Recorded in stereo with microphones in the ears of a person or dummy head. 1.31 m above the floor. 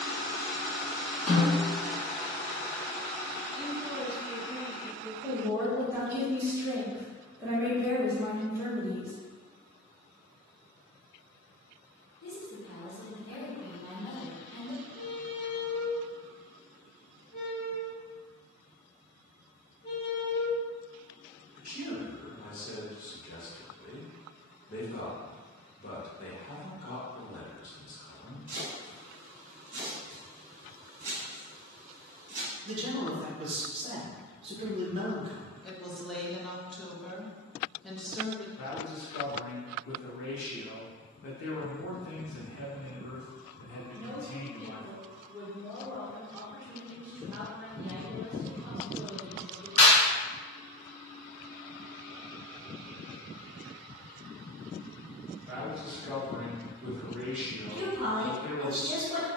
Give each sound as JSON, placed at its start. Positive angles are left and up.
{"t": 1.3, "sound": "a snare drum", "side_deg": 0, "distance_m": 1.3}
{"t": 3.6, "sound": "a woman speaking", "side_deg": -30, "distance_m": 1.4}
{"t": 5.2, "sound": "a woman speaking", "side_deg": -10, "distance_m": 0.9}
{"t": 12.2, "sound": "a woman speaking", "side_deg": 60, "distance_m": 0.8}
{"t": 14.9, "sound": "a squeak", "side_deg": 45, "distance_m": 0.7}
{"t": 21.6, "sound": "a man speaking", "side_deg": 50, "distance_m": 0.9}
{"t": 28.5, "sound": "chopping", "side_deg": -45, "distance_m": 1.0}
{"t": 32.6, "sound": "a man speaking", "side_deg": -35, "distance_m": 0.7}
{"t": 35.6, "sound": "a woman speaking", "side_deg": 5, "distance_m": 0.5}
{"t": 38.6, "sound": "a man speaking", "side_deg": 55, "distance_m": 0.5}
{"t": 43.9, "sound": "a woman speaking", "side_deg": -10, "distance_m": 1.1}
{"t": 49.8, "sound": "a clap", "side_deg": 40, "distance_m": 0.9}
{"t": 55.5, "sound": "a man speaking", "side_deg": -5, "distance_m": 1.0}
{"t": 57.7, "sound": "a woman speaking", "side_deg": -25, "distance_m": 1.4}